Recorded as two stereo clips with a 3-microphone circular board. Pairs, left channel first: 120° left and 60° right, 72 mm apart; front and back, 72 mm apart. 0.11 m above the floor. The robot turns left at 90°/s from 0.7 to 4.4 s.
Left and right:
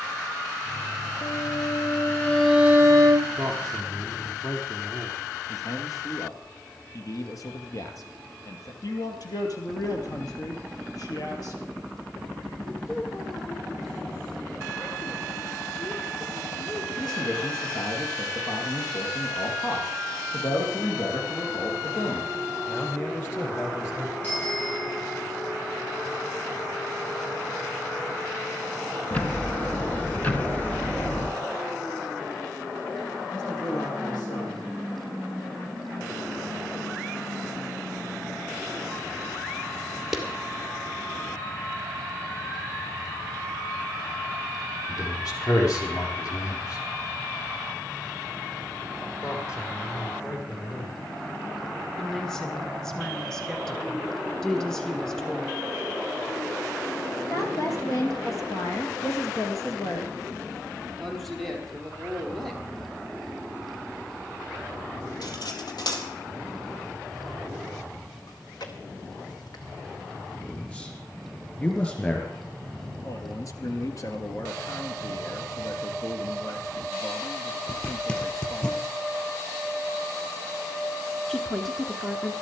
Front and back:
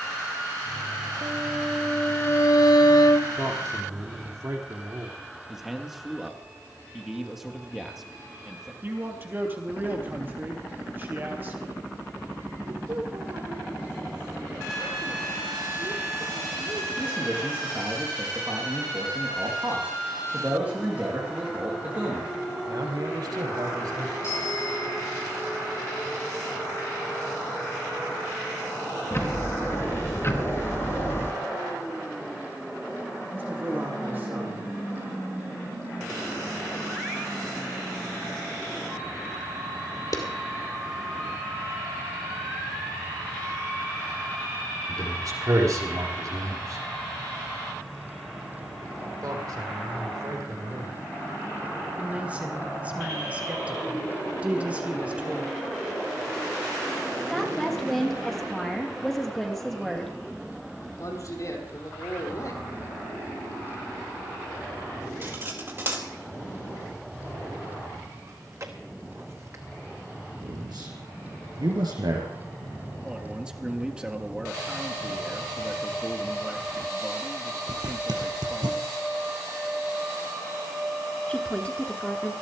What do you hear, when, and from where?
1.2 s a violin: 140° left, 0.8 m; by 3.3 s 45° right, 0.8 m
3.4 s a man speaking: 120° right, 2.5 m; by 5.2 s 145° left, 2.5 m
5.5 s a man speaking: 95° left, 2 m
8.8 s a man speaking: 125° left, 3 m
12.6 s a woman speaking: 165° left, 3 m
17.0 s a man speaking: 115° left, 4 m
22.7 s a man speaking: 175° left, 3.5 m
24.2 s a bicycle bell: 50° left, 9 m
29.1 s ticking: 50° left, 1.2 m
33.3 s a man speaking: 120° left, 6 m
40.1 s a clap: 20° left, 2.5 m
44.9 s a man speaking: 150° left, 5 m
49.2 s a man speaking: 160° left, 4.5 m
52.0 s a woman speaking: 175° right, 1.4 m
57.3 s a woman speaking: 85° left, 2.5 m
60.8 s a man speaking: 30° left, 4 m
65.2 s cutlery clinking: 125° left, 2 m
68.3 s chewing: 135° left, 1.5 m
70.4 s a man speaking: 175° right, 4.5 m
73.0 s a man speaking: 110° left, 1.8 m
77.7 s a zipper: 170° right, 3.5 m
81.3 s a woman speaking: 35° left, 1.1 m